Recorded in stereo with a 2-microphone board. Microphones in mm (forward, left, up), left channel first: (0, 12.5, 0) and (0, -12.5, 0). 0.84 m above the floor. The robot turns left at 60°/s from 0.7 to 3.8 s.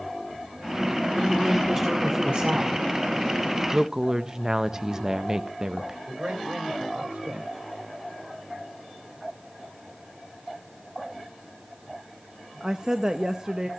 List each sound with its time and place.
1.1 s a woman speaking: 25° left, 2.5 m; by 2.8 s 75° right, 2.5 m
3.7 s a woman speaking: 20° right (ahead or behind), 0.7 m
6.1 s a man speaking: 70° right (ahead or behind), 3.5 m
12.6 s a woman speaking: 25° right (ahead or behind), 0.7 m